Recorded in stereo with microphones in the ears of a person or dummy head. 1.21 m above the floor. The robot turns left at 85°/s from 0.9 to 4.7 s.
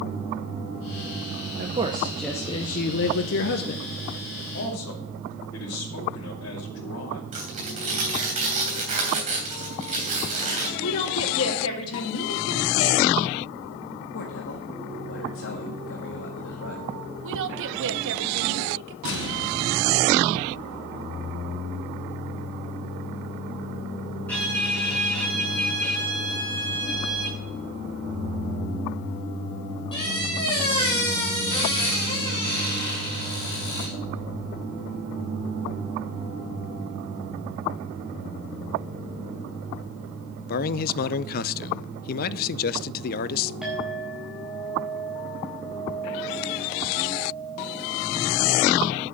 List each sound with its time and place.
1.6 s a man speaking: 125° right, 0.9 m; by 3.9 s 35° left, 0.9 m
4.5 s a man speaking: 60° left (ahead or behind), 2.5 m; by 7.2 s 75° left (ahead or behind), 2.5 m
7.3 s tearing paper: 35° right (ahead or behind), 3 m
10.8 s a woman speaking: 80° left, 3 m
14.1 s a man speaking: 65° left (ahead or behind), 1.4 m
17.2 s a woman speaking: 70° right (ahead or behind), 1.3 m
19.0 s an explosion: 75° left (ahead or behind), 3 m
24.3 s a violin: 10° left (ahead or behind), 5.5 m
29.9 s a squeak: 30° left (ahead or behind), 7 m
40.5 s a man speaking: 50° left (ahead or behind), 0.5 m
43.6 s a clink: centre (ahead or behind), 5 m